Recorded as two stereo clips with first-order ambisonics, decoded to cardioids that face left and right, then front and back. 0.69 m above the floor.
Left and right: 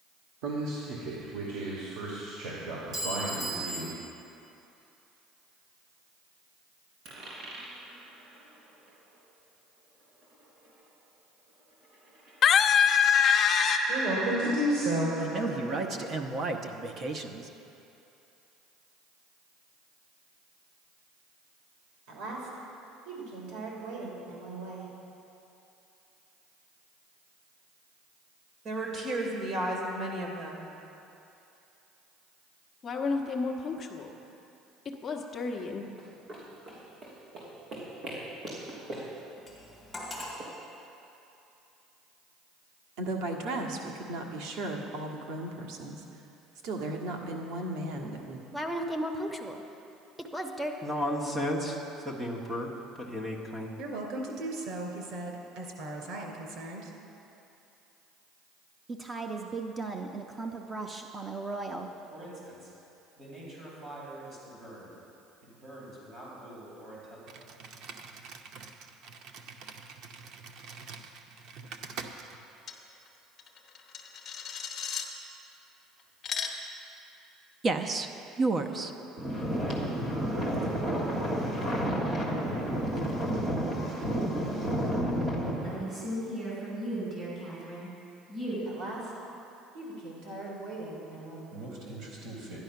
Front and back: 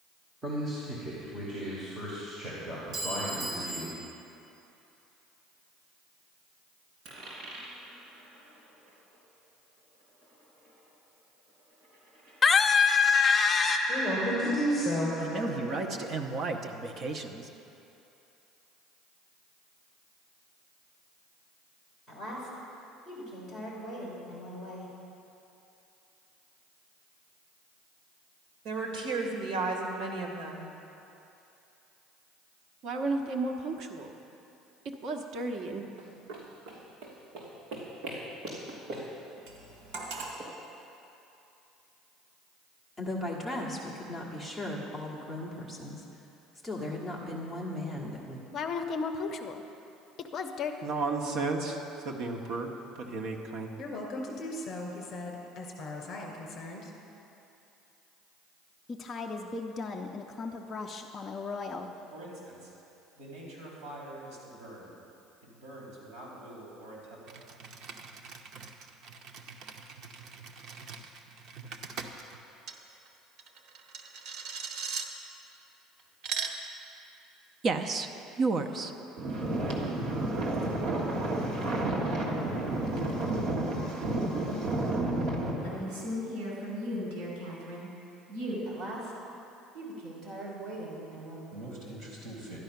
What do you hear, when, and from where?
0.4 s a man speaking: 95° right, 1.6 m; by 3.9 s 105° right, 3.5 m
2.9 s a clink: 140° right, 3 m
7.0 s a dropped coin: 130° right, 3 m
12.4 s a scream: 65° left, 0.5 m
13.9 s a woman speaking: 80° right, 3 m
15.2 s a man speaking: 135° right, 0.8 m
22.1 s a woman speaking: 100° right, 3 m
28.6 s a woman speaking: 145° right, 2 m
32.8 s a woman speaking: 150° left, 1.1 m
36.0 s running footsteps: 155° right, 3.5 m; by 40.5 s 130° right, 5 m
39.5 s cutlery clinking: straight behind, 2.5 m
43.0 s a woman speaking: 85° right, 1.5 m
48.5 s a woman speaking: straight ahead, 0.7 m
50.8 s a man speaking: 165° right, 1.3 m
53.8 s a woman speaking: 55° right, 2.5 m
58.9 s a woman speaking: 45° right, 0.5 m
62.1 s a man speaking: 145° right, 4 m
67.3 s typing on a keyboard: 130° right, 0.7 m
72.7 s a dropped coin: 150° left, 1.0 m
77.6 s a woman speaking: 145° right, 0.5 m
79.2 s snoring: 155° right, 1.6 m
85.6 s a woman speaking: 160° right, 5.5 m
88.7 s a woman speaking: 125° right, 3 m
91.5 s a man speaking: 120° right, 3.5 m